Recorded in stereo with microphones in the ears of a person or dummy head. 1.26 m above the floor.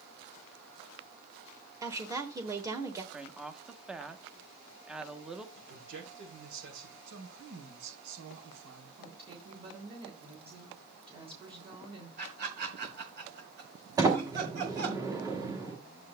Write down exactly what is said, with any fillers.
After that, he lay down again. Drain off the fat, add a little... Objective necessity. Some creams, salt and flour. It'll take me about a minute. Lindsay. Jasper's gone and...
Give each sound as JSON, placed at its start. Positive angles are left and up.
{"t": 1.8, "sound": "a woman speaking", "side_deg": -20, "distance_m": 1.5}
{"t": 3.1, "sound": "a woman speaking", "side_deg": -5, "distance_m": 0.9}
{"t": 5.5, "sound": "a man speaking", "side_deg": -70, "distance_m": 3.5}
{"t": 7.1, "sound": "a woman speaking", "side_deg": -90, "distance_m": 6.0}
{"t": 9.0, "sound": "a woman speaking", "side_deg": -25, "distance_m": 3.5}
{"t": 12.2, "sound": "laughter", "side_deg": -55, "distance_m": 4.0}
{"t": 14.0, "sound": "a sliding door", "side_deg": -25, "distance_m": 1.7}